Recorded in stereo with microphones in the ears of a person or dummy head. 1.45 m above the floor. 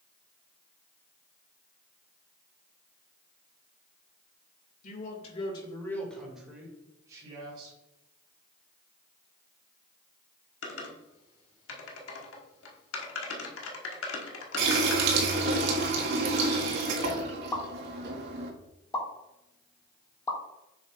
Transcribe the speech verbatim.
Do you want to go to the real country? She asked.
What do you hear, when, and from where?
4.8 s a man speaking: 50° left (ahead or behind), 2 m; by 7.8 s 30° right (ahead or behind), 3.5 m
10.6 s typing on a keyboard: 90° left, 1.4 m
14.6 s a running tap: 70° right (ahead or behind), 1.6 m
17.5 s a pop: 20° left (ahead or behind), 1.7 m